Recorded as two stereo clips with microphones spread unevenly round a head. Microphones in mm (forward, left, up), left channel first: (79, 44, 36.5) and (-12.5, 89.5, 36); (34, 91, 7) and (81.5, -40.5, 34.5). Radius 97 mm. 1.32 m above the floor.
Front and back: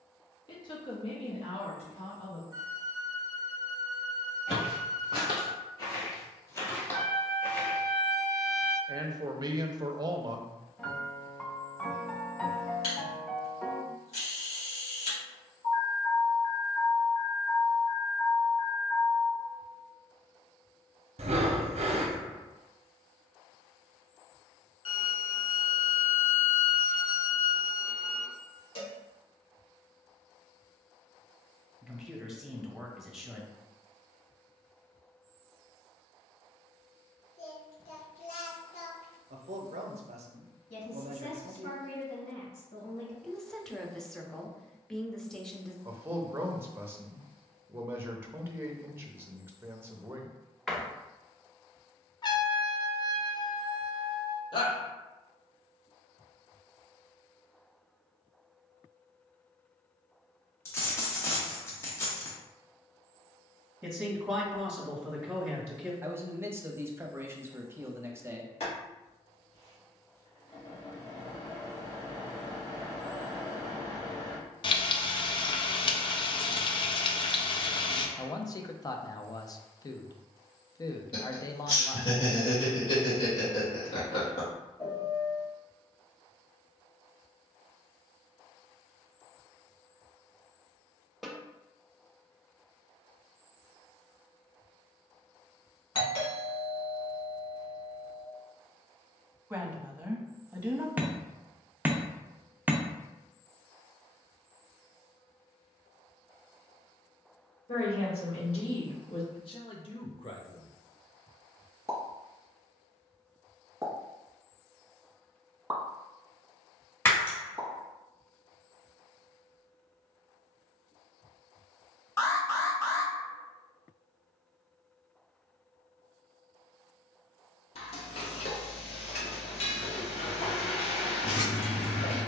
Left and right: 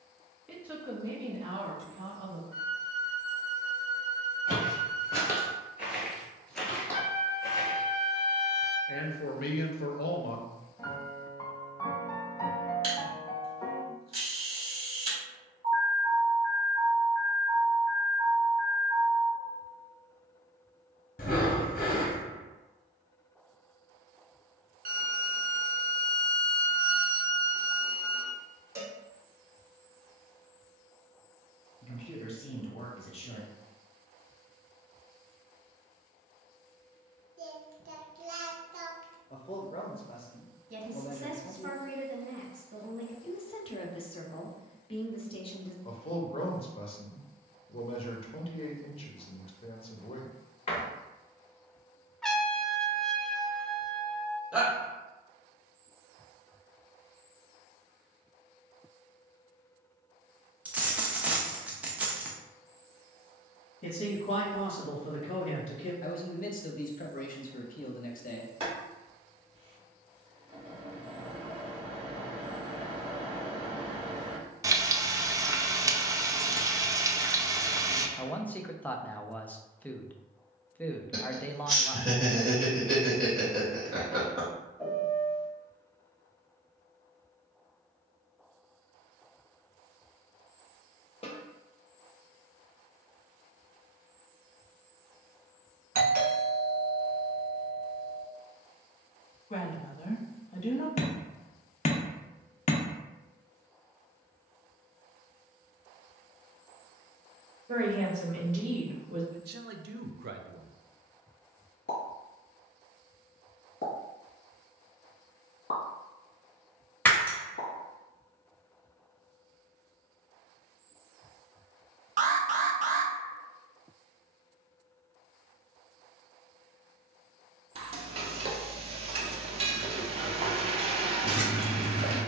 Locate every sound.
0.5 s a woman speaking: 15° left, 1.2 m; by 2.4 s 50° right, 1.2 m
2.5 s a flute: 40° right, 1.9 m
4.5 s footsteps: 50° right, 1.8 m; by 7.8 s 45° left, 1.8 m
6.9 s a trumpet: 15° right, 1.2 m
8.9 s a man speaking: 105° left, 0.6 m
10.8 s a piano: 55° left, 0.8 m
12.8 s a camera shutter: 35° right, 1.9 m
15.6 s an alarm: 60° right, 1.0 m
21.2 s breathing: 145° left, 0.6 m
24.9 s a violin: 55° right, 0.9 m
28.8 s a cowbell: straight ahead, 1.3 m
31.8 s a man speaking: 70° left, 1.4 m
37.4 s singing: 65° right, 0.8 m
39.3 s a man speaking: 170° left, 0.6 m
40.7 s a woman speaking: 45° right, 1.7 m
43.2 s a woman speaking: 60° left, 1.0 m
45.9 s a man speaking: 90° left, 0.7 m
50.7 s a door slam: 60° left, 1.2 m
52.2 s a trumpet: 20° left, 0.7 m
54.5 s a shout: 10° left, 1.5 m
60.6 s a dropped coin: 40° right, 0.6 m
63.8 s a man speaking: 80° left, 1.1 m
66.0 s a man speaking: 85° left, 0.9 m
68.6 s boiling: 20° right, 1.9 m
74.6 s frying: straight ahead, 0.6 m
78.2 s a man speaking: 30° left, 0.6 m
81.1 s laughter: 5° right, 1.3 m
84.8 s a piano: 25° left, 1.5 m
91.2 s a snare drum: 65° left, 0.9 m
96.0 s a doorbell: 55° right, 1.8 m
99.5 s a woman speaking: 80° left, 1.0 m
101.0 s hammering: 85° left, 0.6 m
107.7 s a woman speaking: 35° right, 1.7 m
109.3 s a man speaking: 75° right, 0.5 m
111.9 s a pop: 90° left, 1.0 m
117.0 s breaking glass: 25° left, 1.2 m
122.2 s an alarm: 80° right, 0.5 m
127.8 s frying: 45° right, 0.6 m
131.2 s a splash: 5° right, 1.6 m